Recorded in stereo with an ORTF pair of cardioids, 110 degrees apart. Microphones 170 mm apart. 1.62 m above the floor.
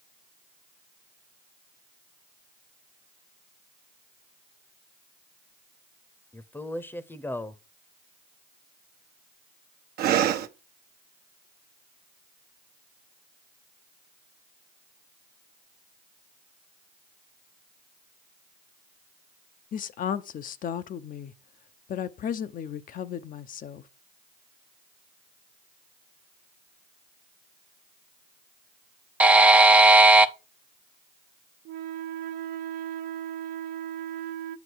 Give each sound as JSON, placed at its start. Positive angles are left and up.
{"t": 6.3, "sound": "a man speaking", "azimuth_deg": 10, "distance_m": 0.9}
{"t": 10.0, "sound": "breathing", "azimuth_deg": -65, "distance_m": 1.0}
{"t": 19.7, "sound": "a woman speaking", "azimuth_deg": 55, "distance_m": 0.8}
{"t": 29.2, "sound": "a buzzer", "azimuth_deg": -10, "distance_m": 0.6}
{"t": 31.6, "sound": "a flute", "azimuth_deg": -65, "distance_m": 0.7}